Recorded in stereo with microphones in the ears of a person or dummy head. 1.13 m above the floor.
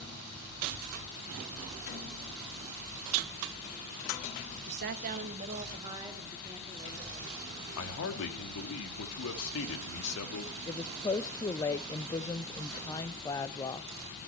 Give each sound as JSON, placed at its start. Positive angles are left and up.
{"t": 4.7, "sound": "a woman speaking", "side_deg": -55, "distance_m": 1.2}
{"t": 7.8, "sound": "a man speaking", "side_deg": 70, "distance_m": 2.0}
{"t": 10.7, "sound": "a woman speaking", "side_deg": 20, "distance_m": 0.6}